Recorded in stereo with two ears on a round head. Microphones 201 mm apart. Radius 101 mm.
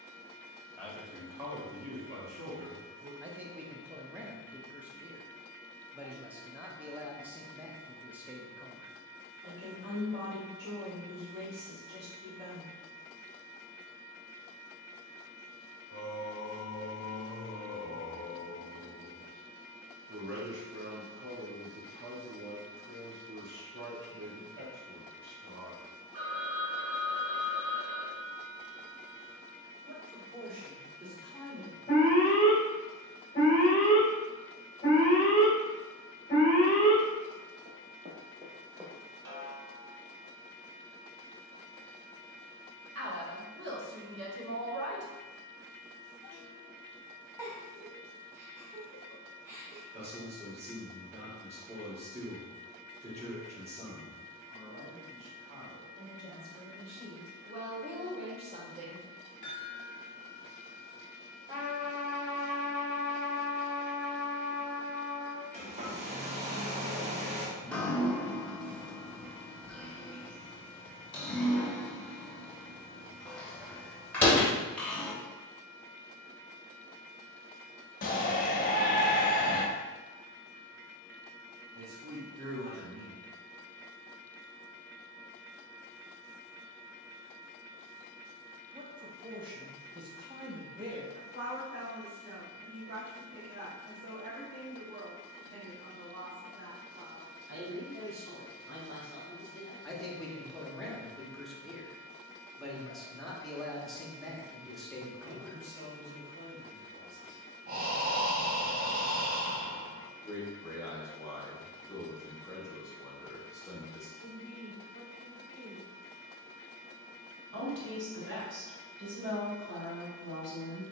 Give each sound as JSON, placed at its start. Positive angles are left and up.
{"t": 0.8, "sound": "a man speaking", "side_deg": 5, "distance_m": 1.0}
{"t": 3.2, "sound": "a man speaking", "side_deg": -10, "distance_m": 0.5}
{"t": 9.4, "sound": "a woman speaking", "side_deg": -50, "distance_m": 1.5}
{"t": 15.9, "sound": "singing", "side_deg": 70, "distance_m": 0.8}
{"t": 20.1, "sound": "a man speaking", "side_deg": -50, "distance_m": 0.9}
{"t": 26.1, "sound": "a phone ringing", "side_deg": -65, "distance_m": 1.8}
{"t": 29.8, "sound": "a man speaking", "side_deg": -40, "distance_m": 1.8}
{"t": 31.9, "sound": "an alarm", "side_deg": 25, "distance_m": 1.5}
{"t": 37.6, "sound": "running footsteps", "side_deg": -40, "distance_m": 1.1}
{"t": 39.2, "sound": "a snare drum", "side_deg": -75, "distance_m": 0.8}
{"t": 43.0, "sound": "a woman speaking", "side_deg": -50, "distance_m": 1.1}
{"t": 47.4, "sound": "a giggle", "side_deg": -10, "distance_m": 1.0}
{"t": 49.9, "sound": "a man speaking", "side_deg": -30, "distance_m": 1.4}
{"t": 54.5, "sound": "a man speaking", "side_deg": -55, "distance_m": 1.8}
{"t": 56.0, "sound": "a woman speaking", "side_deg": -60, "distance_m": 1.8}
{"t": 57.5, "sound": "a woman speaking", "side_deg": -25, "distance_m": 1.0}
{"t": 59.4, "sound": "a chime", "side_deg": 25, "distance_m": 1.3}
{"t": 61.5, "sound": "a trumpet", "side_deg": -45, "distance_m": 1.8}
{"t": 65.5, "sound": "a hair dryer", "side_deg": -30, "distance_m": 0.6}
{"t": 67.6, "sound": "dripping", "side_deg": 5, "distance_m": 0.6}
{"t": 74.1, "sound": "a door slam", "side_deg": 10, "distance_m": 0.9}
{"t": 78.0, "sound": "a shout", "side_deg": 40, "distance_m": 0.8}
{"t": 81.8, "sound": "a man speaking", "side_deg": -45, "distance_m": 0.9}
{"t": 88.7, "sound": "a man speaking", "side_deg": -20, "distance_m": 0.7}
{"t": 91.1, "sound": "a woman speaking", "side_deg": -50, "distance_m": 1.5}
{"t": 97.5, "sound": "a man speaking", "side_deg": -55, "distance_m": 1.5}
{"t": 99.8, "sound": "a man speaking", "side_deg": 0, "distance_m": 0.8}
{"t": 105.2, "sound": "a man speaking", "side_deg": -55, "distance_m": 1.6}
{"t": 107.7, "sound": "breathing", "side_deg": -40, "distance_m": 0.7}
{"t": 110.2, "sound": "a man speaking", "side_deg": 15, "distance_m": 1.0}
{"t": 114.2, "sound": "a woman speaking", "side_deg": -50, "distance_m": 1.3}
{"t": 117.5, "sound": "a woman speaking", "side_deg": -55, "distance_m": 1.1}